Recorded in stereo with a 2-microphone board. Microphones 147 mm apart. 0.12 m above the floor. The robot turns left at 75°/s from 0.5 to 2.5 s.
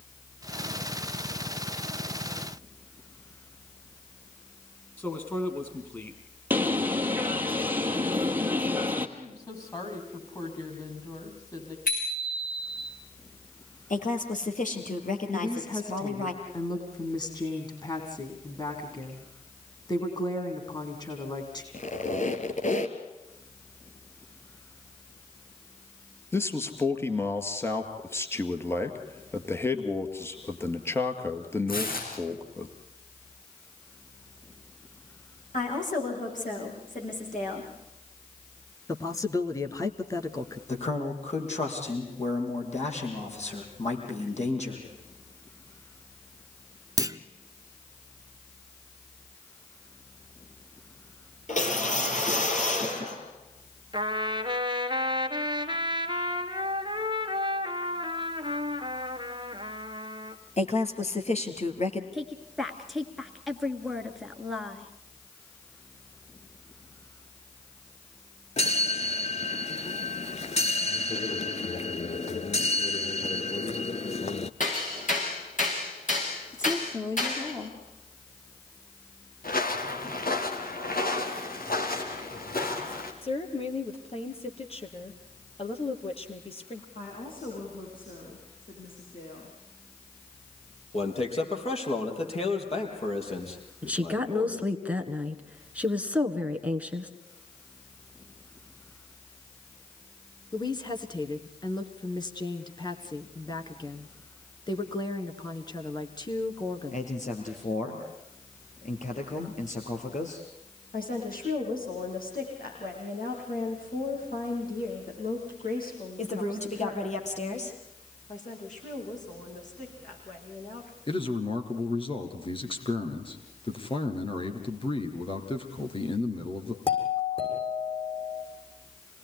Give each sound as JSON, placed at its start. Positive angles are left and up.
{"t": 5.0, "sound": "a man speaking", "side_deg": 15, "distance_m": 3.5}
{"t": 6.5, "sound": "a bird", "side_deg": -15, "distance_m": 1.2}
{"t": 9.2, "sound": "a woman speaking", "side_deg": 30, "distance_m": 5.5}
{"t": 11.9, "sound": "a bicycle bell", "side_deg": 80, "distance_m": 9.0}
{"t": 13.9, "sound": "a woman speaking", "side_deg": 65, "distance_m": 4.0}
{"t": 15.3, "sound": "a woman speaking", "side_deg": 30, "distance_m": 6.0}
{"t": 21.7, "sound": "a squeak", "side_deg": 55, "distance_m": 1.7}
{"t": 26.3, "sound": "a man speaking", "side_deg": 15, "distance_m": 1.9}
{"t": 31.7, "sound": "tearing paper", "side_deg": 80, "distance_m": 5.0}
{"t": 35.5, "sound": "a woman speaking", "side_deg": 60, "distance_m": 8.0}
{"t": 38.9, "sound": "a man speaking", "side_deg": 25, "distance_m": 1.3}
{"t": 40.7, "sound": "a man speaking", "side_deg": 50, "distance_m": 4.5}
{"t": 47.0, "sound": "a clunk", "side_deg": -25, "distance_m": 0.7}
{"t": 51.5, "sound": "a whoosh", "side_deg": 55, "distance_m": 3.5}
{"t": 53.9, "sound": "a trumpet", "side_deg": -35, "distance_m": 1.3}
{"t": 60.6, "sound": "a woman speaking", "side_deg": 50, "distance_m": 2.5}
{"t": 62.1, "sound": "a woman speaking", "side_deg": 0, "distance_m": 1.8}
{"t": 68.6, "sound": "a bell", "side_deg": 50, "distance_m": 0.6}
{"t": 74.6, "sound": "hammering", "side_deg": 60, "distance_m": 7.0}
{"t": 76.5, "sound": "a woman speaking", "side_deg": 20, "distance_m": 3.0}
{"t": 79.4, "sound": "footsteps", "side_deg": 80, "distance_m": 2.5}
{"t": 83.2, "sound": "a woman speaking", "side_deg": 40, "distance_m": 2.5}
{"t": 87.0, "sound": "a woman speaking", "side_deg": 75, "distance_m": 6.5}
{"t": 90.9, "sound": "a man speaking", "side_deg": 45, "distance_m": 4.0}
{"t": 93.8, "sound": "a woman speaking", "side_deg": -10, "distance_m": 1.7}
{"t": 100.5, "sound": "a woman speaking", "side_deg": 30, "distance_m": 1.9}
{"t": 106.9, "sound": "a man speaking", "side_deg": 60, "distance_m": 3.0}
{"t": 110.9, "sound": "a woman speaking", "side_deg": 75, "distance_m": 7.0}
{"t": 116.2, "sound": "a woman speaking", "side_deg": 50, "distance_m": 3.5}
{"t": 118.3, "sound": "a woman speaking", "side_deg": 55, "distance_m": 7.5}
{"t": 121.1, "sound": "a man speaking", "side_deg": 40, "distance_m": 2.5}
{"t": 126.9, "sound": "a doorbell", "side_deg": 40, "distance_m": 7.0}